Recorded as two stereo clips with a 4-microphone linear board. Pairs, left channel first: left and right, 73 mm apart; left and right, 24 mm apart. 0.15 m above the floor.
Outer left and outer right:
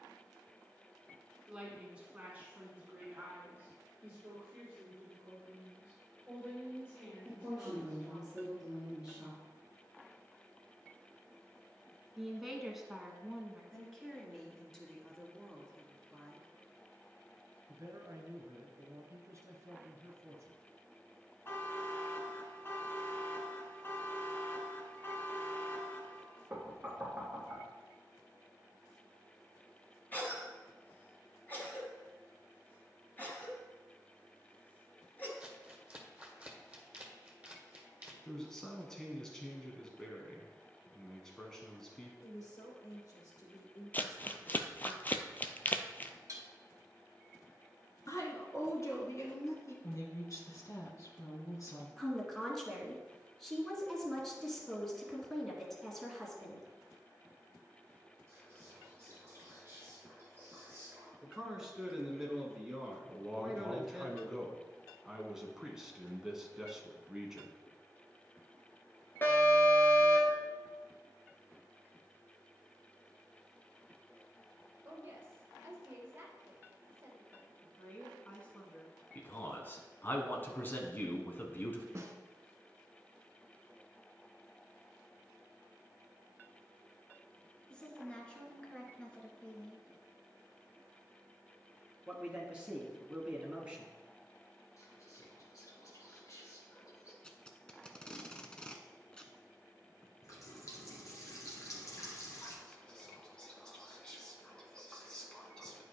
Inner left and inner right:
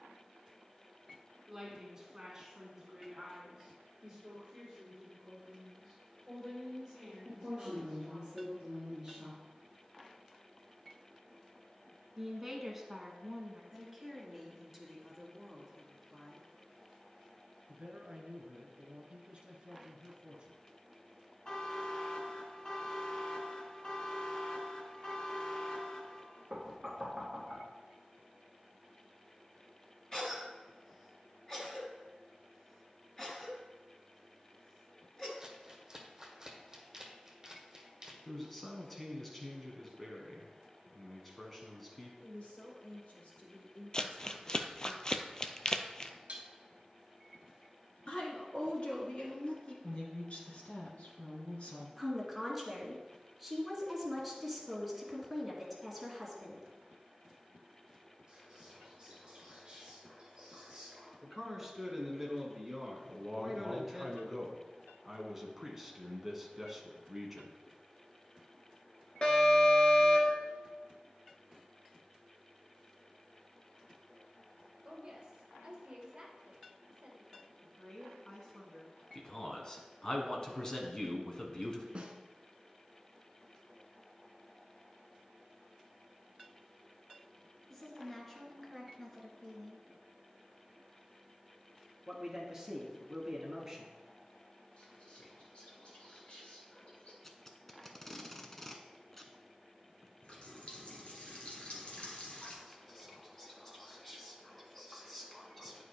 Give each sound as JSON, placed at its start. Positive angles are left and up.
{"t": 1.5, "sound": "a woman speaking", "side_deg": -10, "distance_m": 1.9}
{"t": 7.2, "sound": "a woman speaking", "side_deg": -10, "distance_m": 3.0}
{"t": 12.2, "sound": "a woman speaking", "side_deg": -5, "distance_m": 1.1}
{"t": 13.7, "sound": "a woman speaking", "side_deg": 5, "distance_m": 2.0}
{"t": 17.7, "sound": "a man speaking", "side_deg": -45, "distance_m": 1.5}
{"t": 21.4, "sound": "a buzzer", "side_deg": 35, "distance_m": 1.2}
{"t": 26.5, "sound": "knocking", "side_deg": -20, "distance_m": 2.0}
{"t": 30.1, "sound": "a cough", "side_deg": 25, "distance_m": 2.5}
{"t": 35.4, "sound": "crumpling", "side_deg": -15, "distance_m": 1.5}
{"t": 38.2, "sound": "a man speaking", "side_deg": 10, "distance_m": 1.1}
{"t": 42.2, "sound": "a woman speaking", "side_deg": 60, "distance_m": 3.0}
{"t": 43.9, "sound": "crumpling", "side_deg": 25, "distance_m": 0.5}
{"t": 46.3, "sound": "dishes clattering", "side_deg": -50, "distance_m": 1.3}
{"t": 48.1, "sound": "a woman speaking", "side_deg": 50, "distance_m": 2.5}
{"t": 49.8, "sound": "a woman speaking", "side_deg": 55, "distance_m": 1.9}
{"t": 52.0, "sound": "a woman speaking", "side_deg": 5, "distance_m": 2.0}
{"t": 58.3, "sound": "whispering", "side_deg": -35, "distance_m": 2.5}
{"t": 61.2, "sound": "a man speaking", "side_deg": -5, "distance_m": 1.8}
{"t": 63.1, "sound": "a man speaking", "side_deg": -5, "distance_m": 1.1}
{"t": 69.2, "sound": "an alarm", "side_deg": 30, "distance_m": 1.4}
{"t": 74.8, "sound": "a woman speaking", "side_deg": -30, "distance_m": 3.0}
{"t": 77.6, "sound": "a woman speaking", "side_deg": 20, "distance_m": 1.8}
{"t": 79.2, "sound": "a man speaking", "side_deg": 30, "distance_m": 1.1}
{"t": 82.0, "sound": "a snare drum", "side_deg": -40, "distance_m": 0.9}
{"t": 87.7, "sound": "a woman speaking", "side_deg": 15, "distance_m": 1.6}
{"t": 92.1, "sound": "a man speaking", "side_deg": -15, "distance_m": 1.3}
{"t": 94.8, "sound": "whispering", "side_deg": 50, "distance_m": 3.0}
{"t": 97.2, "sound": "tape being pulled", "side_deg": 15, "distance_m": 0.8}
{"t": 100.2, "sound": "a running tap", "side_deg": 50, "distance_m": 2.0}
{"t": 102.7, "sound": "whispering", "side_deg": 10, "distance_m": 1.1}